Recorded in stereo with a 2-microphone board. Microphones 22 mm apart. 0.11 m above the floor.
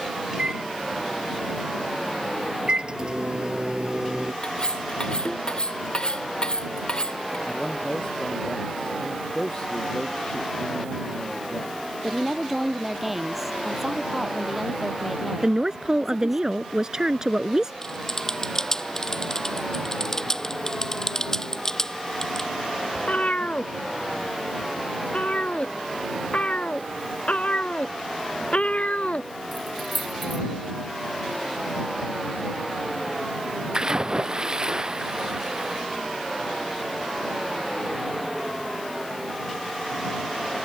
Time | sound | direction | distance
0.3 | a microwave | 45° right (ahead or behind) | ?
4.4 | cutlery clinking | 40° left (ahead or behind) | ?
7.5 | a man speaking | 35° left (ahead or behind) | ?
12.0 | a woman speaking | 10° right (ahead or behind) | ?
15.4 | a woman speaking | 30° right (ahead or behind) | ?
17.8 | typing on a keyboard | 25° left (ahead or behind) | ?
22.9 | a cat meowing | 65° left (ahead or behind) | ?
29.5 | keys jangling | centre (ahead or behind) | ?
33.7 | a splash | 30° right (ahead or behind) | ?